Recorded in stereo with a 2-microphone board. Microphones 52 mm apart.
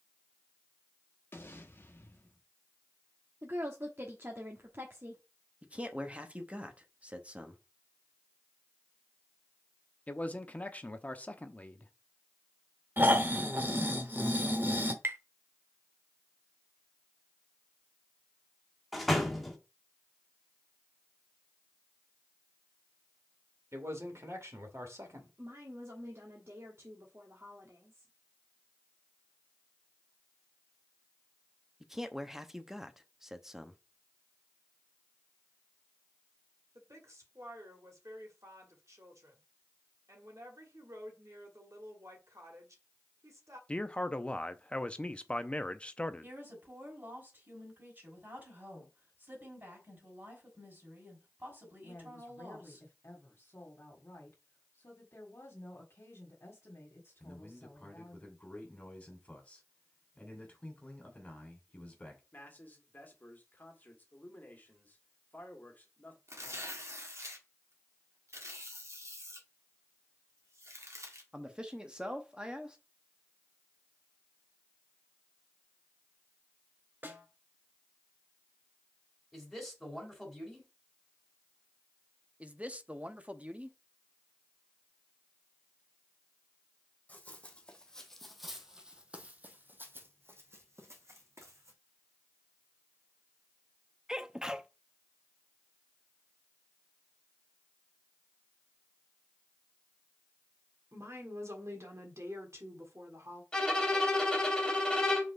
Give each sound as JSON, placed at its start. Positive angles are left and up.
{"t": 1.3, "sound": "an explosion", "side_deg": 45, "distance_m": 1.2}
{"t": 3.4, "sound": "a woman speaking", "side_deg": -50, "distance_m": 1.0}
{"t": 5.6, "sound": "a man speaking", "side_deg": -25, "distance_m": 1.0}
{"t": 10.1, "sound": "a man speaking", "side_deg": 30, "distance_m": 0.9}
{"t": 13.0, "sound": "snoring", "side_deg": -40, "distance_m": 1.1}
{"t": 15.0, "sound": "tapping", "side_deg": -50, "distance_m": 0.7}
{"t": 18.9, "sound": "a door slam", "side_deg": 0, "distance_m": 1.3}
{"t": 23.7, "sound": "a man speaking", "side_deg": -60, "distance_m": 2.5}
{"t": 25.4, "sound": "a woman speaking", "side_deg": -60, "distance_m": 1.3}
{"t": 31.8, "sound": "a man speaking", "side_deg": -10, "distance_m": 0.7}
{"t": 36.8, "sound": "a woman speaking", "side_deg": -75, "distance_m": 2.0}
{"t": 43.7, "sound": "a man speaking", "side_deg": 20, "distance_m": 0.5}
{"t": 46.2, "sound": "a woman speaking", "side_deg": -40, "distance_m": 3.5}
{"t": 51.8, "sound": "a woman speaking", "side_deg": 55, "distance_m": 1.7}
{"t": 57.2, "sound": "a man speaking", "side_deg": 20, "distance_m": 2.5}
{"t": 62.3, "sound": "a man speaking", "side_deg": 35, "distance_m": 1.9}
{"t": 66.3, "sound": "tearing paper", "side_deg": -65, "distance_m": 1.5}
{"t": 71.3, "sound": "a man speaking", "side_deg": -15, "distance_m": 0.9}
{"t": 77.0, "sound": "a snare drum", "side_deg": -40, "distance_m": 2.5}
{"t": 79.3, "sound": "a man speaking", "side_deg": -5, "distance_m": 3.0}
{"t": 82.4, "sound": "a man speaking", "side_deg": -25, "distance_m": 0.7}
{"t": 87.1, "sound": "running footsteps", "side_deg": 30, "distance_m": 1.8}
{"t": 94.1, "sound": "a sneeze", "side_deg": -10, "distance_m": 0.5}
{"t": 100.9, "sound": "a woman speaking", "side_deg": -60, "distance_m": 1.5}
{"t": 103.5, "sound": "a violin", "side_deg": 15, "distance_m": 2.5}